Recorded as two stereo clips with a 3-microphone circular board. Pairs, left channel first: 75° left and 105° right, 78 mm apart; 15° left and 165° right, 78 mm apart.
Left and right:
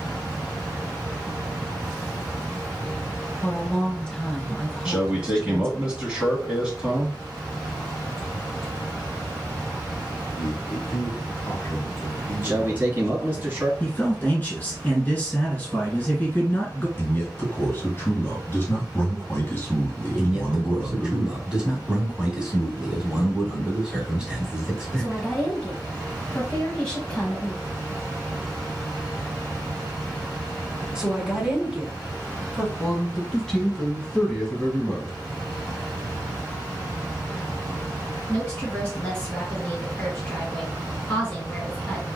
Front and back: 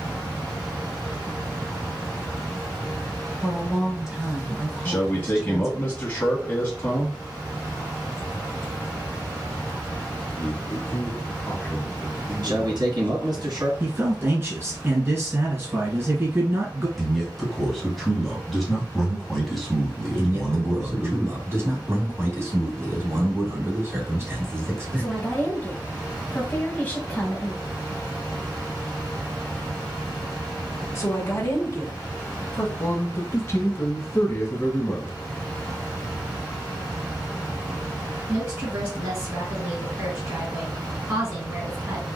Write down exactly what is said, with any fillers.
For a long time, I've Shall we take him up, Mister Sharp? asked Tom. Shall we take him up, Mister Sharp? He felt anxious and dissatisfied, as if he could not go. And yet the course of true love does not run quite as smoothly as one would under true love does not run quite as smoothly as one would under the circumstances expected. For fear he should come at me. So I got in again. On the fifteenth and thirtieth of every month. Noakes traversed less rapidly the curved driveway, pausing where it was cut.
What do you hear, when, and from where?
3.4 s a woman speaking: 130° left, 1.0 m
4.8 s a man speaking: 40° right, 2 m
10.4 s a man speaking: 55° left, 1.3 m
12.4 s a man speaking: 170° right, 2.5 m
13.8 s a man speaking: 140° left, 2.5 m
17.0 s a man speaking: 105° left, 1.8 m
20.2 s a man speaking: 175° right, 1.8 m
25.0 s a woman speaking: 20° left, 1.2 m
30.9 s a woman speaking: 30° right, 1.6 m
32.8 s a man speaking: 5° right, 1.2 m
38.3 s a woman speaking: 140° left, 2.5 m